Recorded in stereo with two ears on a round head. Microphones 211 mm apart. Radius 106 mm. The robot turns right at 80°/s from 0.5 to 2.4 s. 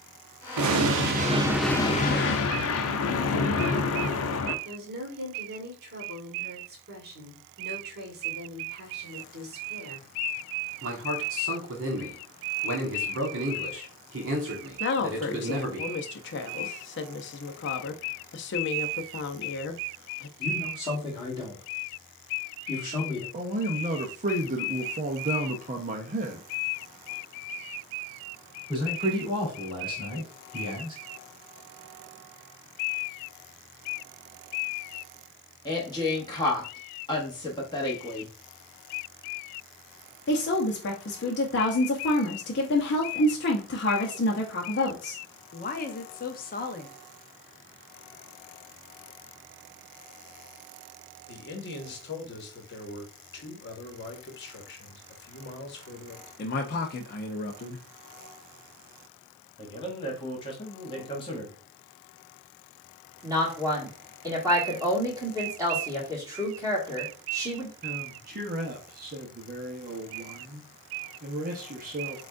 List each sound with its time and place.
0.6 s an explosion: 85° right, 0.6 m; by 4.5 s 60° left, 0.6 m
4.7 s a woman speaking: 45° right (ahead or behind), 1.6 m
10.8 s a man speaking: 55° right (ahead or behind), 1.7 m
14.8 s a woman speaking: 50° left (ahead or behind), 0.6 m
20.4 s a man speaking: 25° left (ahead or behind), 2 m
23.3 s a man speaking: 35° right (ahead or behind), 0.5 m
28.7 s a man speaking: 20° right (ahead or behind), 2.5 m
35.6 s a woman speaking: 20° left (ahead or behind), 1.1 m
40.3 s a woman speaking: 50° left (ahead or behind), 0.8 m
45.5 s a woman speaking: 40° left (ahead or behind), 0.8 m
51.3 s a man speaking: 50° left (ahead or behind), 1.2 m
56.4 s a man speaking: 40° left (ahead or behind), 0.5 m
59.6 s a man speaking: 20° left (ahead or behind), 1.5 m
63.2 s a woman speaking: 15° right (ahead or behind), 1.7 m
67.8 s a man speaking: 40° right (ahead or behind), 0.7 m